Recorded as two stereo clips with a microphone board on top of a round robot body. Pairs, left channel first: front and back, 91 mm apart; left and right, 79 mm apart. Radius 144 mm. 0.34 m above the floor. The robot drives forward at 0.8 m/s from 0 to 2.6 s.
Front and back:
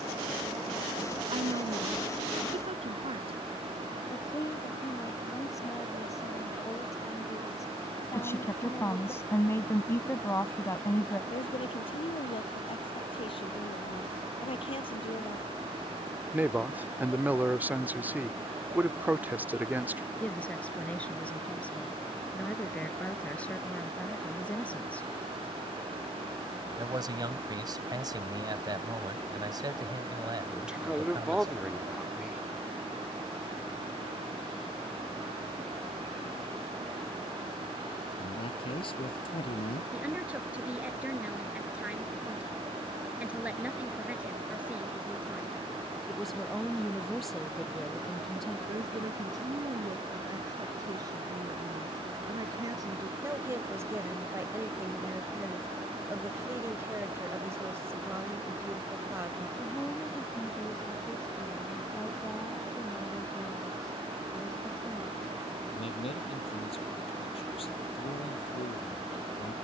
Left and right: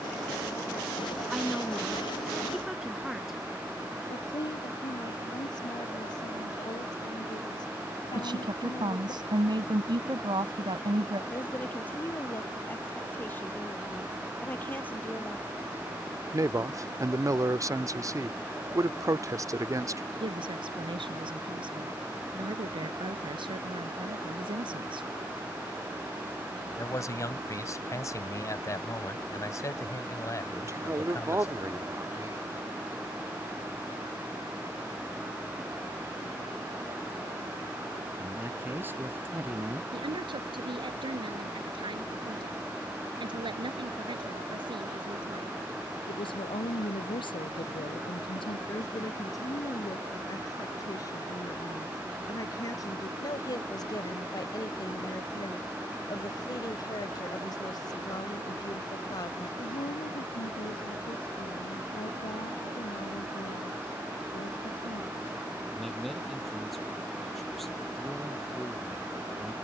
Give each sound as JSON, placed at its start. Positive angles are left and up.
{"t": 1.3, "sound": "a woman speaking", "azimuth_deg": -175}
{"t": 4.1, "sound": "a woman speaking", "azimuth_deg": 55}
{"t": 8.1, "sound": "a woman speaking", "azimuth_deg": -65}
{"t": 11.3, "sound": "a woman speaking", "azimuth_deg": 20}
{"t": 16.3, "sound": "a man speaking", "azimuth_deg": -115}
{"t": 20.1, "sound": "a woman speaking", "azimuth_deg": -75}
{"t": 26.8, "sound": "a man speaking", "azimuth_deg": 140}
{"t": 30.5, "sound": "a man speaking", "azimuth_deg": -105}
{"t": 38.2, "sound": "a man speaking", "azimuth_deg": -25}
{"t": 39.9, "sound": "a woman speaking", "azimuth_deg": -105}
{"t": 46.1, "sound": "a woman speaking", "azimuth_deg": 90}
{"t": 48.7, "sound": "a woman speaking", "azimuth_deg": 135}
{"t": 53.2, "sound": "a woman speaking", "azimuth_deg": 120}
{"t": 59.6, "sound": "a woman speaking", "azimuth_deg": 80}
{"t": 65.7, "sound": "a man speaking", "azimuth_deg": 0}